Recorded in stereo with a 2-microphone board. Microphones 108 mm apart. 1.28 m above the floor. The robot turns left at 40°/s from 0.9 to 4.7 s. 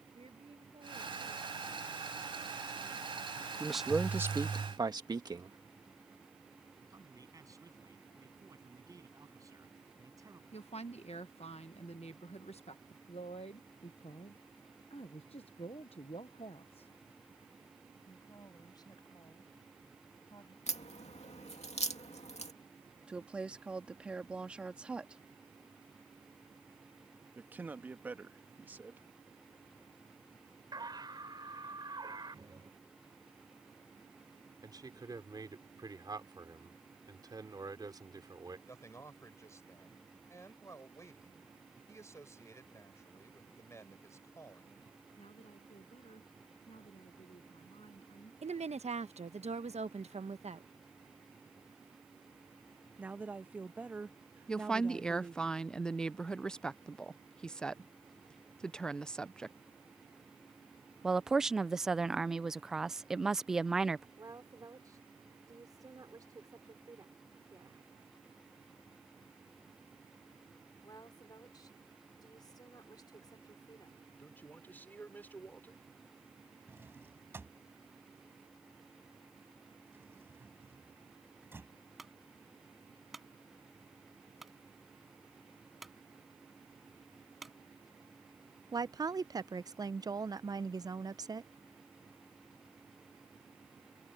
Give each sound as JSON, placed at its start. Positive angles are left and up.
{"t": 0.1, "sound": "a woman speaking", "azimuth_deg": -65}
{"t": 3.6, "sound": "a man speaking", "azimuth_deg": 5}
{"t": 6.9, "sound": "a man speaking", "side_deg": -30}
{"t": 10.5, "sound": "a woman speaking", "side_deg": 75}
{"t": 13.1, "sound": "a woman speaking", "side_deg": 65}
{"t": 18.1, "sound": "a woman speaking", "side_deg": 40}
{"t": 20.7, "sound": "a crack", "side_deg": 80}
{"t": 23.1, "sound": "a woman speaking", "side_deg": -10}
{"t": 27.4, "sound": "a man speaking", "side_deg": -15}
{"t": 30.7, "sound": "a scream", "side_deg": -40}
{"t": 34.6, "sound": "a man speaking", "side_deg": -35}
{"t": 38.7, "sound": "a man speaking", "side_deg": 25}
{"t": 45.2, "sound": "a woman speaking", "side_deg": 75}
{"t": 48.4, "sound": "a woman speaking", "side_deg": -85}
{"t": 53.0, "sound": "a woman speaking", "side_deg": -15}
{"t": 54.5, "sound": "a woman speaking", "side_deg": 5}
{"t": 61.0, "sound": "a woman speaking", "side_deg": -5}
{"t": 64.2, "sound": "a woman speaking", "side_deg": -35}
{"t": 70.8, "sound": "a woman speaking", "side_deg": 40}
{"t": 74.2, "sound": "a man speaking", "side_deg": 15}
{"t": 76.7, "sound": "a drawer", "side_deg": -20}
{"t": 82.0, "sound": "a clunk", "side_deg": 0}
{"t": 88.7, "sound": "a woman speaking", "side_deg": -35}